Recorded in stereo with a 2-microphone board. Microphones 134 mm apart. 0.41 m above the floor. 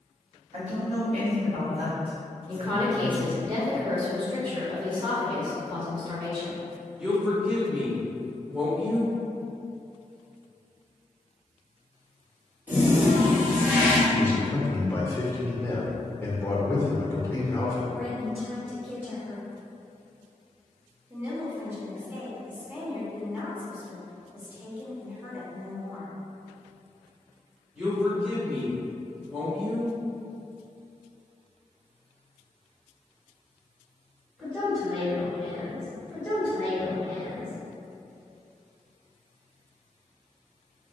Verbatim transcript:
I don't know anything about that. In chronic cases, death occurs from stricture of the esophagus, causing starvation. You'll forgive me, won't you? He's accompanied by fifteen men and brought with him a complete outfit. We're in attempt to get to her. The nimble Frenchman say the Spaniard who not so strong was taken and hurt at no more. You'll forgive me, won't you? But don't lay on hands. But don't lay on hands.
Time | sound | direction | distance
0.5 | a man speaking | 65° right (ahead or behind) | 1.8 m
2.5 | a woman speaking | 35° right (ahead or behind) | 1.5 m
7.0 | a woman speaking | 10° right (ahead or behind) | 0.9 m
12.7 | a toilet flushing | 10° right (ahead or behind) | 1.2 m
14.1 | a man speaking | 20° left (ahead or behind) | 0.8 m
17.9 | a woman speaking | 5° left (ahead or behind) | 1.6 m
21.1 | a woman speaking | 15° right (ahead or behind) | 1.0 m
27.8 | a woman speaking | 5° right (ahead or behind) | 1.8 m
34.4 | a woman speaking | centre (ahead or behind) | 1.9 m
36.1 | a woman speaking | 10° left (ahead or behind) | 1.6 m